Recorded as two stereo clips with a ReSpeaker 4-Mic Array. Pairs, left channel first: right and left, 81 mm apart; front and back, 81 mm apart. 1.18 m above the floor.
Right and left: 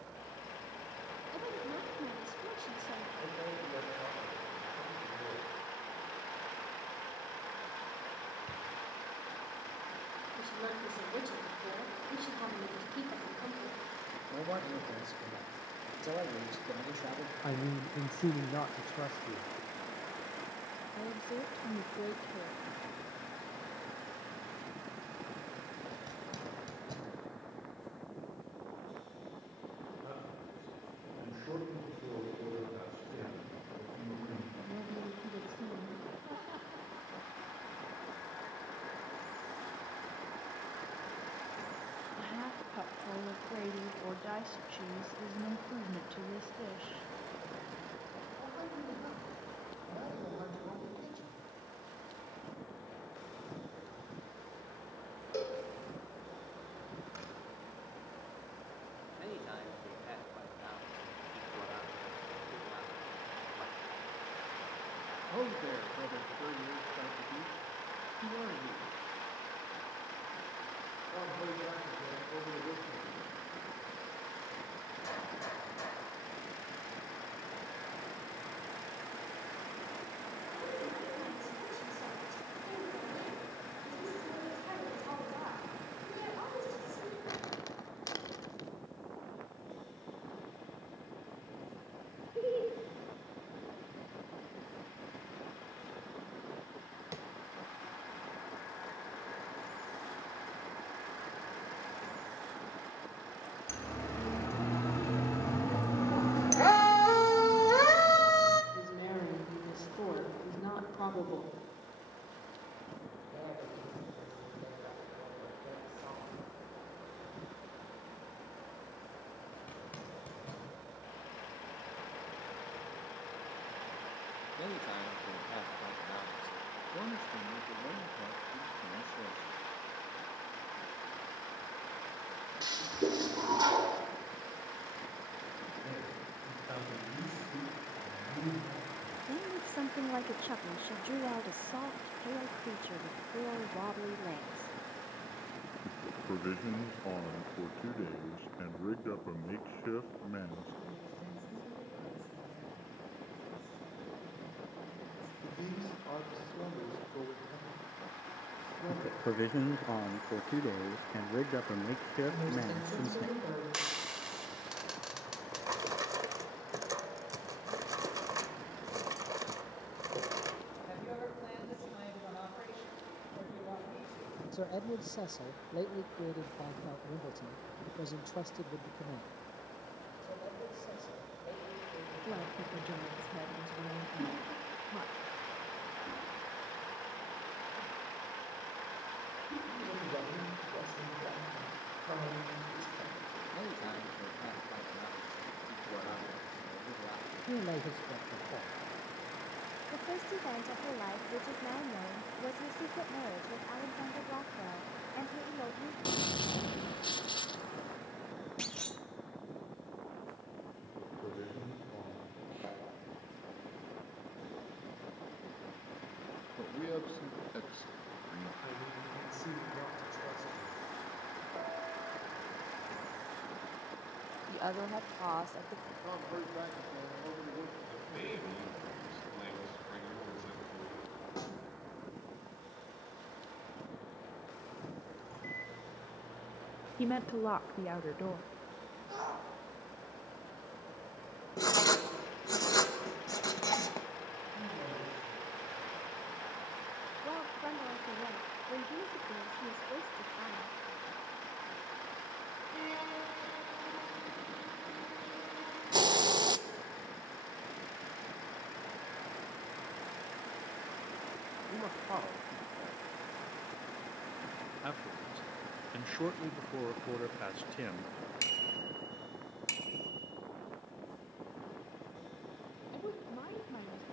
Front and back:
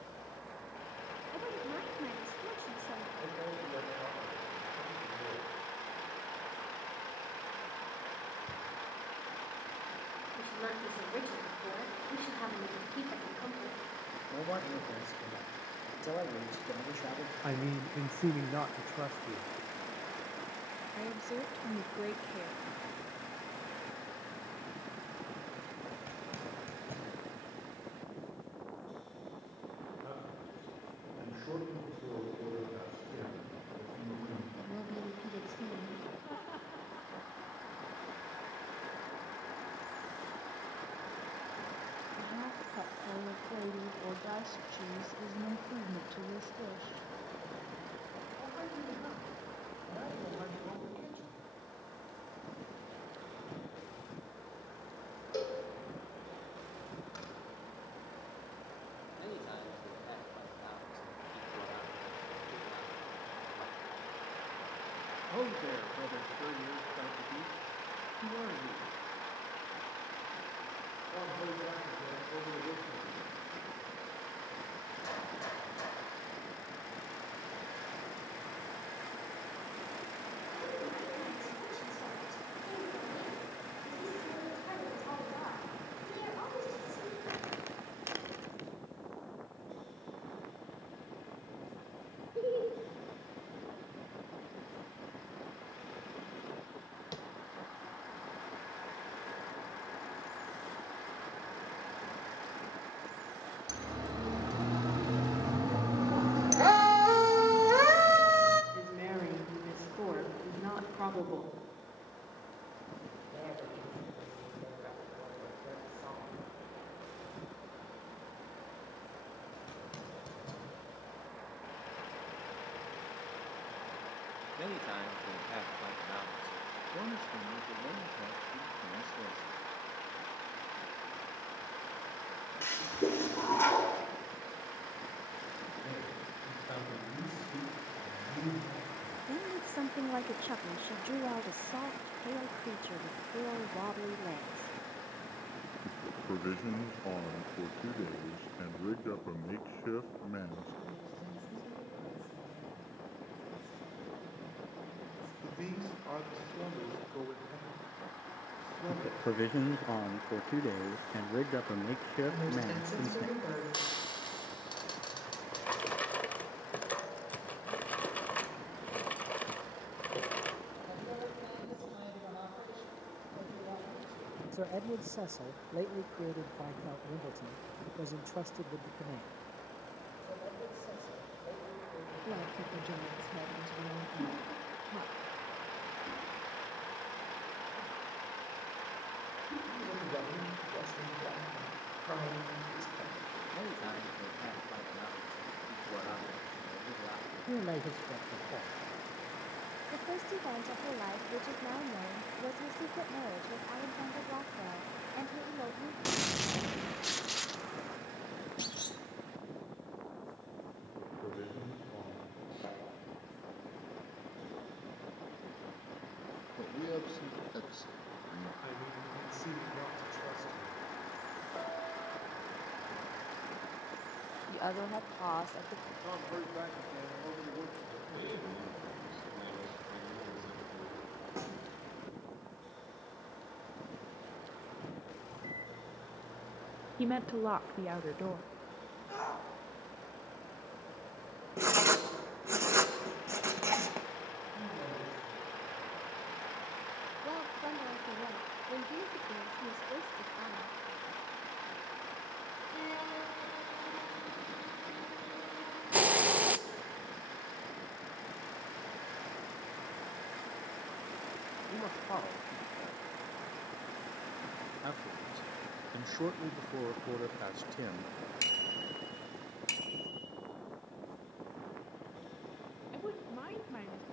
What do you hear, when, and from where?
1.3 s a woman speaking: 115° left, 2.5 m
3.2 s a man speaking: 135° left, 6.5 m
8.5 s a thud: 40° left, 0.9 m
10.4 s a woman speaking: 70° left, 4 m
14.3 s a man speaking: 55° left, 2.5 m
17.4 s a man speaking: 120° right, 0.6 m
20.9 s a woman speaking: 90° right, 1.1 m
25.9 s a zipper: 115° left, 3.5 m
30.0 s a man speaking: 125° left, 5.5 m
34.6 s a woman speaking: 85° left, 2 m
36.2 s laughter: 60° left, 2.5 m
42.2 s a woman speaking: 165° left, 1.2 m
48.4 s a man speaking: 115° left, 7 m
55.3 s a cowbell: 40° right, 5.5 m
57.1 s snoring: 40° left, 6.5 m
59.2 s a man speaking: 20° left, 3.5 m
65.3 s a man speaking: 130° left, 1.8 m
71.1 s a man speaking: 25° right, 4 m
75.0 s a gunshot: 40° right, 6.5 m
80.5 s a woman speaking: 40° left, 8.5 m
87.3 s crumpling: 125° right, 1.3 m
92.3 s laughter: 160° left, 1.2 m
97.1 s tapping: 35° left, 1.3 m
103.7 s a siren: 150° right, 4.5 m; by 108.6 s 125° right, 1.9 m
108.7 s a woman speaking: 115° right, 3.5 m
113.3 s a woman speaking: 115° left, 6 m
119.5 s a zipper: 20° right, 5.5 m
124.6 s a man speaking: 105° right, 1.5 m
126.9 s a man speaking: 150° right, 1.5 m
132.6 s a toilet flushing: 60° left, 2.5 m
135.8 s a man speaking: 35° left, 6 m
139.3 s a woman speaking: 135° left, 0.5 m
145.8 s a man speaking: 40° right, 0.8 m
150.8 s a woman speaking: 145° left, 6.5 m
155.4 s a man speaking: 100° right, 3.5 m
158.9 s a man speaking: 45° right, 0.5 m
162.3 s a woman speaking: 80° left, 5 m
163.7 s frying: 10° left, 2.5 m
165.2 s a drawer: 65° left, 1.3 m
170.9 s a woman speaking: 175° right, 6.5 m
174.5 s a man speaking: 120° right, 0.6 m
180.2 s a man speaking: 60° right, 6 m
182.2 s a woman speaking: 160° left, 1.0 m
184.2 s a whoosh: 115° left, 9 m
189.7 s a man speaking: 80° left, 4 m
193.5 s a man speaking: 60° right, 2 m
197.5 s a man speaking: 80° right, 0.9 m
199.9 s a woman speaking: 140° right, 0.7 m
206.1 s a gunshot: 90° right, 0.5 m
208.6 s a clunk: 10° right, 1.2 m
210.8 s a man speaking: 45° right, 4.5 m
212.5 s a thud: 20° left, 6.5 m
216.6 s a man speaking: 20° right, 1.8 m
218.6 s a man speaking: 45° right, 3.5 m
221.6 s a piano: 80° left, 3.5 m
224.5 s a woman speaking: 45° left, 0.7 m
226.0 s a man speaking: 125° left, 2.5 m
227.9 s a man speaking: 175° right, 6 m
231.4 s a snare drum: 125° right, 2.5 m
235.3 s a microwave: 155° right, 5.5 m
237.0 s a woman speaking: 130° right, 0.6 m
239.1 s a shout: 60° left, 3.5 m
241.6 s writing: 125° right, 1.7 m
244.6 s a man speaking: 45° left, 6 m
247.2 s a woman speaking: 155° left, 1.0 m
252.7 s a violin: 10° left, 9.5 m
255.9 s a hiss: 110° left, 0.9 m
261.7 s a man speaking: 40° left, 0.6 m
264.8 s a man speaking: 165° left, 0.6 m
268.4 s a bicycle bell: 45° right, 2.5 m
272.9 s a woman speaking: 75° right, 1.4 m